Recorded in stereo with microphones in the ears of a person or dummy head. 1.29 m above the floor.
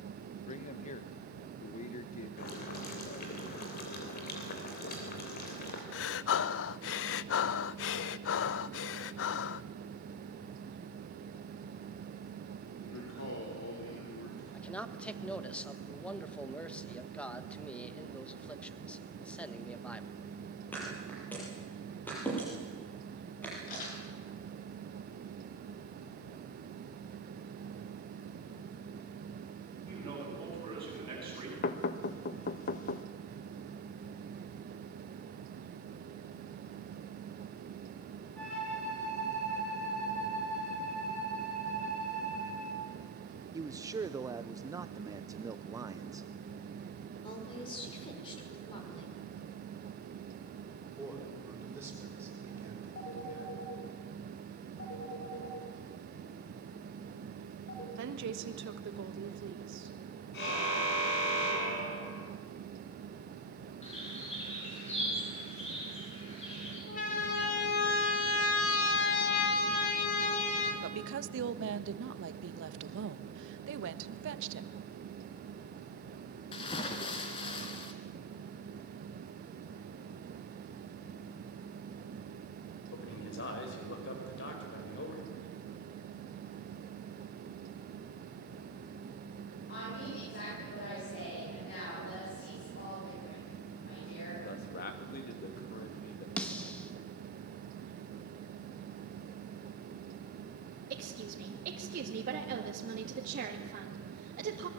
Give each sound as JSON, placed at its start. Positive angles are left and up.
{"t": 0.5, "sound": "a man speaking", "side_deg": 40, "distance_m": 0.8}
{"t": 2.4, "sound": "boiling", "side_deg": 55, "distance_m": 3.5}
{"t": 5.9, "sound": "breathing", "side_deg": 75, "distance_m": 0.6}
{"t": 12.8, "sound": "a man speaking", "side_deg": 85, "distance_m": 4.0}
{"t": 14.5, "sound": "a man speaking", "side_deg": 10, "distance_m": 1.4}
{"t": 20.7, "sound": "a thud", "side_deg": 10, "distance_m": 8.0}
{"t": 23.7, "sound": "crumpling", "side_deg": 60, "distance_m": 6.5}
{"t": 29.9, "sound": "a man speaking", "side_deg": -25, "distance_m": 10.0}
{"t": 31.6, "sound": "knocking", "side_deg": 55, "distance_m": 1.0}
{"t": 38.4, "sound": "a flute", "side_deg": 5, "distance_m": 8.5}
{"t": 43.5, "sound": "a man speaking", "side_deg": -20, "distance_m": 0.6}
{"t": 47.2, "sound": "a woman speaking", "side_deg": 35, "distance_m": 5.5}
{"t": 51.0, "sound": "a man speaking", "side_deg": -5, "distance_m": 6.5}
{"t": 53.0, "sound": "a phone ringing", "side_deg": 55, "distance_m": 4.5}
{"t": 58.0, "sound": "a woman speaking", "side_deg": -70, "distance_m": 1.3}
{"t": 60.3, "sound": "a car horn", "side_deg": 70, "distance_m": 9.0}
{"t": 63.8, "sound": "a bird", "side_deg": 35, "distance_m": 7.0}
{"t": 66.9, "sound": "a siren", "side_deg": 40, "distance_m": 3.0}
{"t": 70.8, "sound": "a woman speaking", "side_deg": -70, "distance_m": 1.2}
{"t": 76.5, "sound": "a splash", "side_deg": 35, "distance_m": 2.5}
{"t": 82.9, "sound": "a man speaking", "side_deg": 75, "distance_m": 5.0}
{"t": 89.7, "sound": "a woman speaking", "side_deg": 65, "distance_m": 9.0}
{"t": 94.4, "sound": "a man speaking", "side_deg": 50, "distance_m": 2.5}
{"t": 96.4, "sound": "a snare drum", "side_deg": 10, "distance_m": 2.0}
{"t": 100.9, "sound": "a woman speaking", "side_deg": -45, "distance_m": 2.0}